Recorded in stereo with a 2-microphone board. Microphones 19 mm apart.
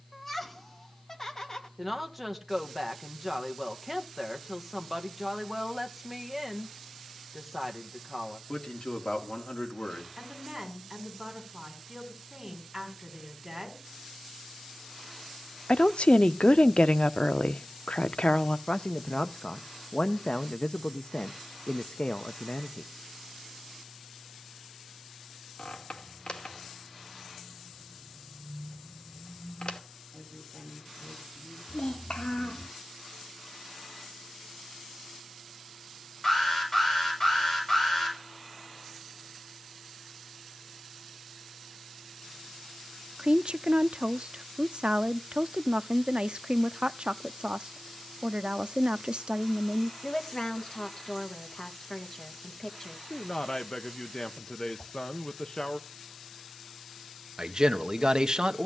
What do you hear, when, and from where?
0.1 s laughter: centre (ahead or behind), 2 m; by 1.7 s 25° left (ahead or behind), 2.5 m
1.8 s a woman speaking: 5° right (ahead or behind), 1.7 m
8.5 s a man speaking: 55° left (ahead or behind), 3 m
10.2 s a woman speaking: 20° right (ahead or behind), 4.5 m
15.7 s a woman speaking: 75° left (ahead or behind), 0.8 m
18.7 s a man speaking: 55° left (ahead or behind), 0.8 m
25.6 s a squeak: 50° left (ahead or behind), 2 m
30.1 s a woman speaking: 50° left (ahead or behind), 4.5 m
31.7 s a child speaking: 75° left (ahead or behind), 1.9 m
36.2 s an alarm: 20° left (ahead or behind), 8 m
43.2 s a woman speaking: 60° right (ahead or behind), 0.6 m
50.0 s a woman speaking: 30° left (ahead or behind), 2 m
53.1 s a man speaking: 30° left (ahead or behind), 0.9 m
54.8 s a whoosh: 50° left (ahead or behind), 1.4 m
57.4 s a man speaking: 45° right (ahead or behind), 1.1 m